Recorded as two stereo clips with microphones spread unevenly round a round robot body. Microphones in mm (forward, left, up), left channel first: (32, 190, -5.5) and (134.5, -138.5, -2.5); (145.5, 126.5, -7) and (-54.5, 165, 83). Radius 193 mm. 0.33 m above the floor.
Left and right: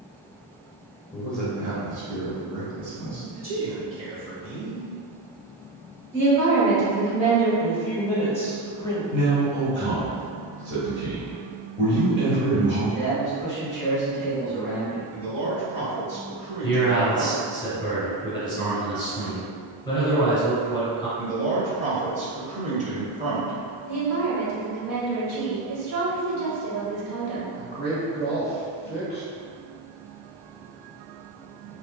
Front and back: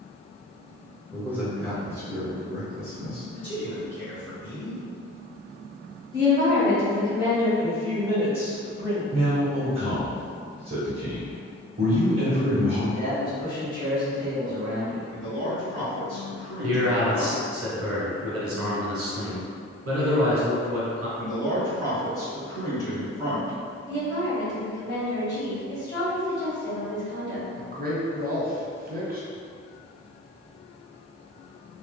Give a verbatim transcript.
What was an atmosphere of recklessness? The environment of the commander. In a few minutes, Grin. Now, Okan, said the king, were you ever in Har- Yeah, who's pushing chairs and tables around? And the large profits accrued to Your my odds, father. said Bert, who had his arm in a sling, but otherwise looked quite calm. And the large profits accruing to him from it. The environment of the commander-in-chief is strongly suggestive of his conduct. A great gulf fixed.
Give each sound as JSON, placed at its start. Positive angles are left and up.
{"t": 1.1, "sound": "a man speaking", "azimuth_deg": 55, "distance_m": 1.2}
{"t": 3.3, "sound": "a man speaking", "azimuth_deg": -45, "distance_m": 1.7}
{"t": 6.1, "sound": "a woman speaking", "azimuth_deg": -30, "distance_m": 2.0}
{"t": 7.6, "sound": "a woman speaking", "azimuth_deg": 30, "distance_m": 1.7}
{"t": 9.1, "sound": "a man speaking", "azimuth_deg": -110, "distance_m": 1.3}
{"t": 12.9, "sound": "a man speaking", "azimuth_deg": -25, "distance_m": 1.9}
{"t": 15.1, "sound": "a man speaking", "azimuth_deg": -80, "distance_m": 1.6}
{"t": 16.6, "sound": "a man speaking", "azimuth_deg": 180, "distance_m": 1.3}
{"t": 21.2, "sound": "a man speaking", "azimuth_deg": -15, "distance_m": 1.5}
{"t": 23.9, "sound": "a woman speaking", "azimuth_deg": -50, "distance_m": 1.1}
{"t": 27.6, "sound": "a man speaking", "azimuth_deg": 115, "distance_m": 1.0}